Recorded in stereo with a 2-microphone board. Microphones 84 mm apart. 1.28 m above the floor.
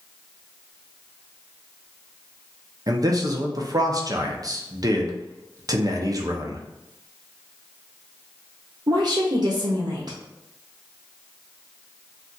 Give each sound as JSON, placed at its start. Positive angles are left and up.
{"t": 2.9, "sound": "a man speaking", "side_deg": -45, "distance_m": 0.6}
{"t": 8.9, "sound": "a woman speaking", "side_deg": -60, "distance_m": 0.7}